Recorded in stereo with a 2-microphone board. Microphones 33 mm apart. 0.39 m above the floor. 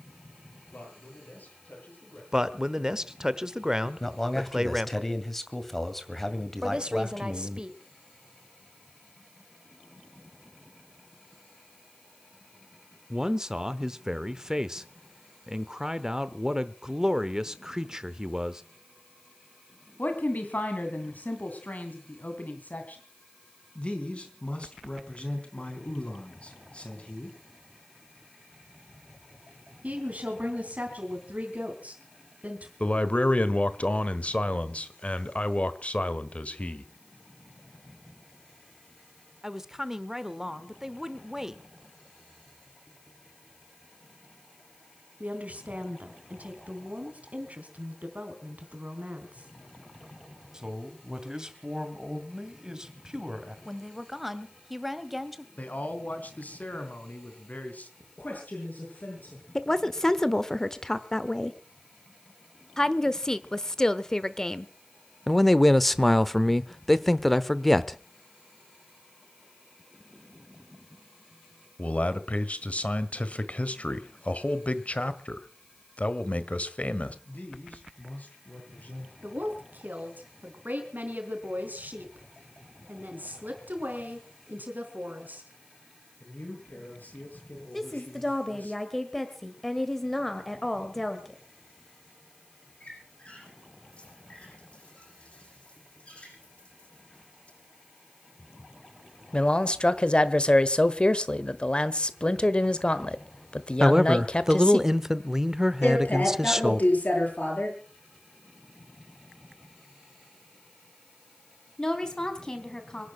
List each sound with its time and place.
0.7 s a man speaking: 80° left, 9 m
2.3 s a man speaking: 20° right (ahead or behind), 1.0 m
4.0 s a man speaking: 5° left (ahead or behind), 2 m
6.6 s a woman speaking: 25° right (ahead or behind), 1.5 m
13.1 s a man speaking: 15° right (ahead or behind), 0.8 m
20.0 s a woman speaking: 65° left (ahead or behind), 2.5 m
23.8 s a man speaking: 45° left (ahead or behind), 4.5 m
29.8 s a woman speaking: 45° right (ahead or behind), 4 m
32.8 s a man speaking: 50° left (ahead or behind), 1.3 m
39.4 s a woman speaking: 10° right (ahead or behind), 1.1 m
45.2 s a woman speaking: 55° right (ahead or behind), 3.5 m
50.5 s a man speaking: 20° right (ahead or behind), 3 m
53.6 s a woman speaking: 5° right (ahead or behind), 1.7 m
55.6 s a man speaking: 65° left (ahead or behind), 3 m
58.0 s a woman speaking: 70° left (ahead or behind), 7.5 m
59.5 s a woman speaking: 20° left (ahead or behind), 1.1 m
62.8 s a woman speaking: 20° left (ahead or behind), 0.9 m
65.3 s a man speaking: 10° left (ahead or behind), 0.8 m
71.8 s a man speaking: 55° left (ahead or behind), 1.5 m
77.2 s a man speaking: 65° left (ahead or behind), 8.5 m
79.2 s a woman speaking: 75° right (ahead or behind), 4 m
86.2 s a man speaking: 75° left (ahead or behind), 9 m
87.7 s a woman speaking: 10° left (ahead or behind), 1.9 m
92.8 s a squeak: 40° left (ahead or behind), 8 m
99.3 s a man speaking: 40° left (ahead or behind), 1.2 m
103.8 s a man speaking: 10° right (ahead or behind), 0.8 m
105.8 s a woman speaking: 65° left (ahead or behind), 7.5 m
111.8 s a woman speaking: 30° left (ahead or behind), 3.5 m